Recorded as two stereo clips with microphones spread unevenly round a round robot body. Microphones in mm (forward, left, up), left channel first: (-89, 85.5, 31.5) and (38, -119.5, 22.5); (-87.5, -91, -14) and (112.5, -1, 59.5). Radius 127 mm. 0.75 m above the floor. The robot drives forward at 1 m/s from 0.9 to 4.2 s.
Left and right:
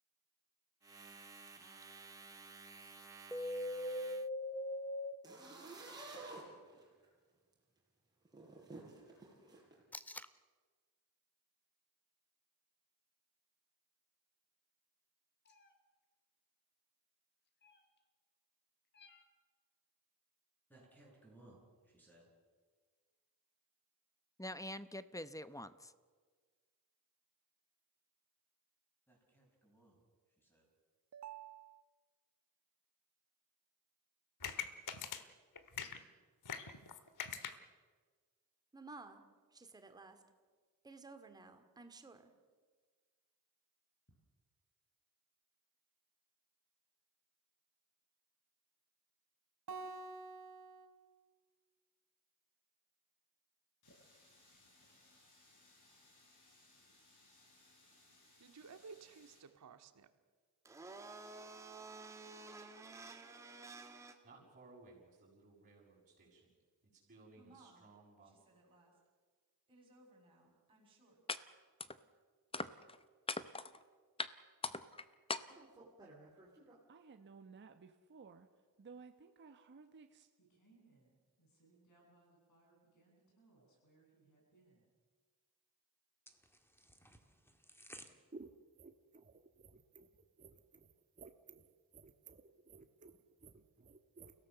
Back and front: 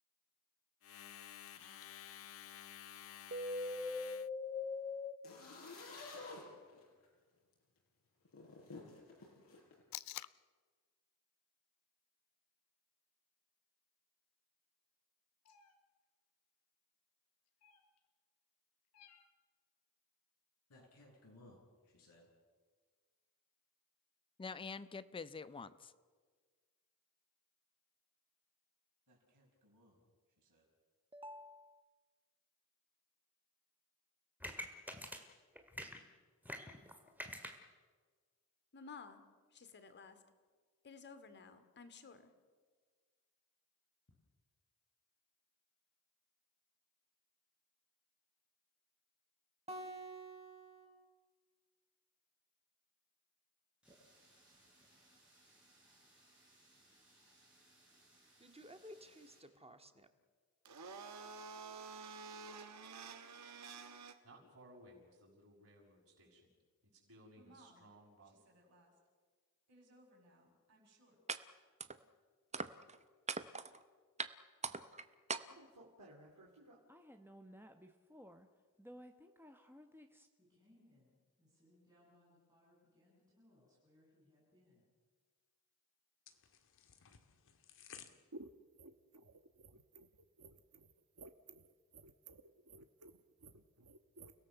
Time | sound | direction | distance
3.3 | an alarm | 40° left | 0.8 m
5.2 | a zipper | 135° right | 6 m
9.9 | tape being pulled | 160° right | 0.5 m
15.4 | a cat meowing | 165° left | 1.7 m
20.7 | a man speaking | 155° right | 9 m
24.4 | a woman speaking | 165° right | 0.7 m
29.1 | a man speaking | 40° left | 6 m
31.1 | a ringtone | 50° right | 0.8 m
34.4 | a pop | 110° left | 1.3 m
38.7 | a woman speaking | 130° right | 2 m
44.1 | ticking | 160° left | 7.5 m
49.7 | a guitar | 40° right | 3 m
53.8 | a running tap | 110° left | 8 m
58.4 | a woman speaking | 45° right | 1.6 m
60.6 | a blender | 20° left | 1.5 m
64.2 | a man speaking | straight ahead | 7 m
67.3 | a woman speaking | 15° left | 6.5 m
71.3 | chopping | 90° left | 0.8 m
75.5 | a man speaking | 15° left | 3 m
76.9 | a woman speaking | 70° right | 1.1 m
80.4 | a woman speaking | 100° left | 9.5 m
86.3 | tearing paper | 155° right | 1.8 m
88.3 | scissors | straight ahead | 1.2 m